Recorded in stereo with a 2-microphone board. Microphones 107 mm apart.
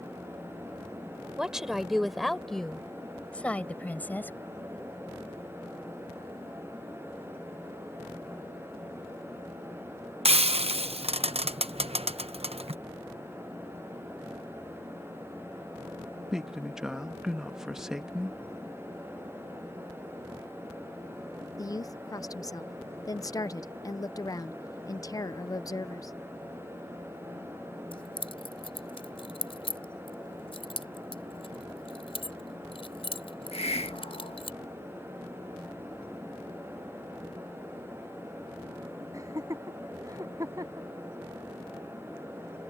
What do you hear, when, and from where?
1.4 s a woman speaking: 5° right (ahead or behind); by 4.3 s 20° left (ahead or behind)
10.2 s frying: 70° right (ahead or behind)
16.3 s a man speaking: 5° right (ahead or behind)
21.6 s a woman speaking: 35° left (ahead or behind)
27.9 s keys jangling: 60° left (ahead or behind)
33.5 s a hiss: 70° left (ahead or behind)
39.1 s laughter: 30° right (ahead or behind)